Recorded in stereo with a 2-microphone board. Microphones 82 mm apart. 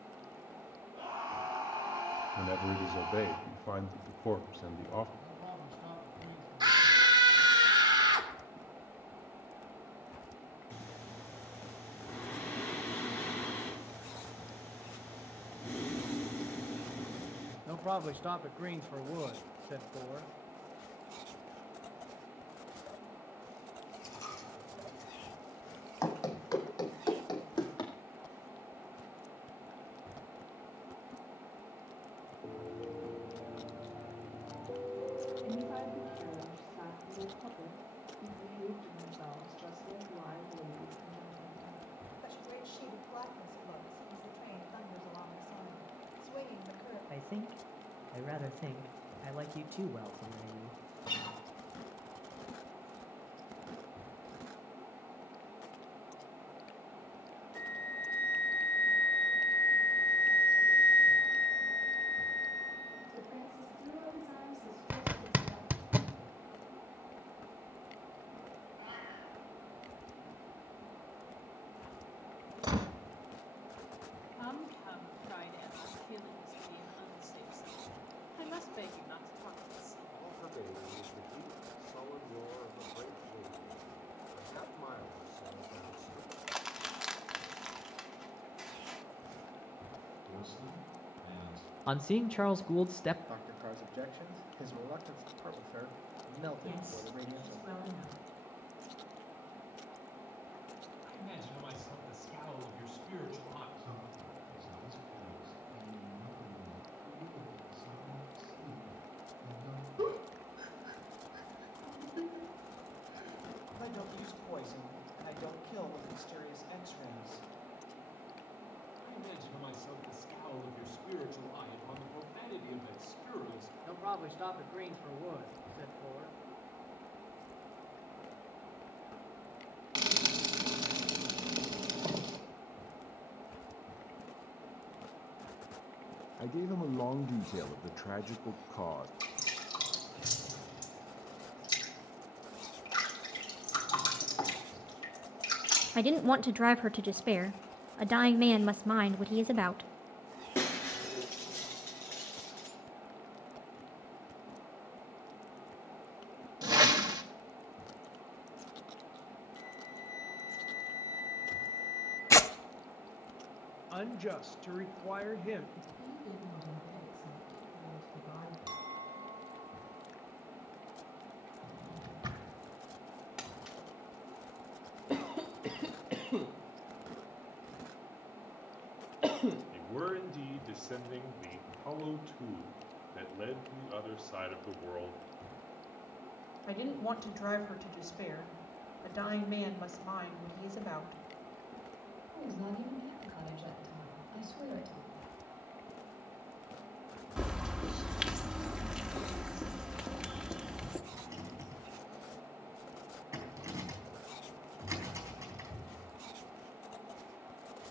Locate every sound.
0.9 s a scream: 75° right (ahead or behind), 7.5 m
2.4 s a man speaking: 45° left (ahead or behind), 1.2 m
5.2 s a man speaking: 85° right, 4 m
6.6 s a scream: 70° right (ahead or behind), 2.5 m
10.7 s breathing: 25° left (ahead or behind), 3.5 m
17.7 s a man speaking: 20° right (ahead or behind), 0.7 m
24.0 s a dropped coin: 40° left (ahead or behind), 3.5 m
26.0 s running footsteps: 40° left (ahead or behind), 2 m; by 27.9 s 70° left (ahead or behind), 2.5 m
32.4 s a piano: centre (ahead or behind), 3 m
35.4 s a woman speaking: 5° right (ahead or behind), 1.7 m
42.2 s a woman speaking: 70° left (ahead or behind), 3 m
47.1 s a man speaking: 25° right (ahead or behind), 0.9 m
51.1 s a guitar: 65° left (ahead or behind), 2.5 m
57.5 s a flute: 30° left (ahead or behind), 5 m
63.1 s a woman speaking: 40° right (ahead or behind), 7 m
64.9 s a zipper: 20° right (ahead or behind), 0.6 m
68.8 s a cat meowing: 80° right, 8 m
72.6 s a gunshot: 65° right (ahead or behind), 1.5 m
74.4 s a woman speaking: 35° left (ahead or behind), 1.6 m
80.1 s a man speaking: 55° left (ahead or behind), 2 m
86.3 s crushing: 5° right (ahead or behind), 0.7 m
90.3 s a man speaking: 75° right (ahead or behind), 7.5 m
91.9 s a man speaking: 15° left (ahead or behind), 0.5 m
93.3 s a man speaking: 70° right (ahead or behind), 1.2 m
96.6 s a woman speaking: 20° right (ahead or behind), 7 m
101.0 s a man speaking: centre (ahead or behind), 6 m
103.8 s a man speaking: 70° right (ahead or behind), 8 m
110.0 s a giggle: 75° right (ahead or behind), 4 m
113.8 s a man speaking: 85° left, 3.5 m
119.0 s a man speaking: 75° left (ahead or behind), 3 m
123.8 s a man speaking: 25° right (ahead or behind), 2.0 m
129.9 s frying: 70° right (ahead or behind), 1.7 m
136.4 s a man speaking: 40° left (ahead or behind), 0.5 m
139.2 s dripping: 65° left (ahead or behind), 2.5 m
145.9 s a woman speaking: 20° right (ahead or behind), 0.5 m
150.6 s breaking glass: 30° left (ahead or behind), 4 m
156.6 s a whoosh: 55° right (ahead or behind), 1.1 m
159.6 s a flute: 60° left (ahead or behind), 3 m
162.3 s tearing paper: 35° left (ahead or behind), 0.5 m
163.9 s a woman speaking: 5° left (ahead or behind), 0.9 m
165.8 s a woman speaking: 60° left (ahead or behind), 3 m
168.7 s a clink: 65° right (ahead or behind), 3.5 m
171.6 s a drawer: 65° right (ahead or behind), 1.8 m
173.4 s crumpling: 10° right (ahead or behind), 3 m
175.1 s a cough: 15° right (ahead or behind), 1.2 m
179.7 s a man speaking: 10° right (ahead or behind), 1.8 m
186.7 s a woman speaking: 45° left (ahead or behind), 1.9 m
192.3 s a woman speaking: 80° right, 5 m
197.4 s a bird: 10° right (ahead or behind), 0.9 m
201.1 s a rattle: 40° right (ahead or behind), 4 m
205.7 s a cupboard door: 80° right, 3 m